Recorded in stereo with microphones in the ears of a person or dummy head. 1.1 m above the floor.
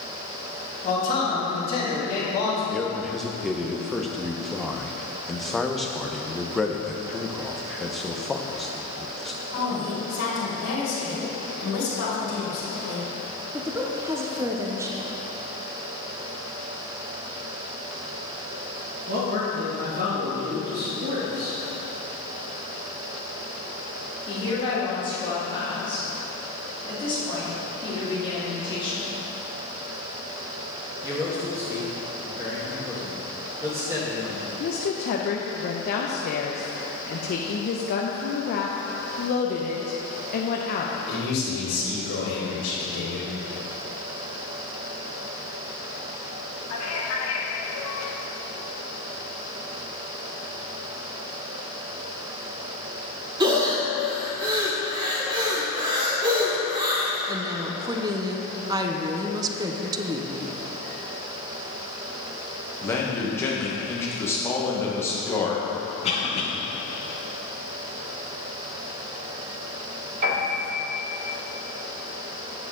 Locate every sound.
0.8 s a man speaking: 45° left (ahead or behind), 1.9 m; by 2.6 s 10° left (ahead or behind), 2.5 m
2.7 s a man speaking: centre (ahead or behind), 0.6 m
9.5 s a woman speaking: 65° left (ahead or behind), 2.5 m
13.5 s a woman speaking: 10° right (ahead or behind), 0.6 m
19.1 s a man speaking: 45° right (ahead or behind), 1.5 m
24.3 s a woman speaking: 25° left (ahead or behind), 2.5 m
31.0 s a man speaking: 15° right (ahead or behind), 1.3 m
34.6 s a woman speaking: 50° left (ahead or behind), 0.6 m
41.1 s a man speaking: 70° left (ahead or behind), 2.5 m
46.7 s a man speaking: 80° left, 2 m
53.4 s breathing: 25° right (ahead or behind), 1.2 m
57.3 s a woman speaking: 20° right (ahead or behind), 0.5 m
62.8 s a man speaking: 15° left (ahead or behind), 1.1 m
66.0 s a cough: 35° left (ahead or behind), 1.0 m
70.2 s a piano: 40° right (ahead or behind), 2.5 m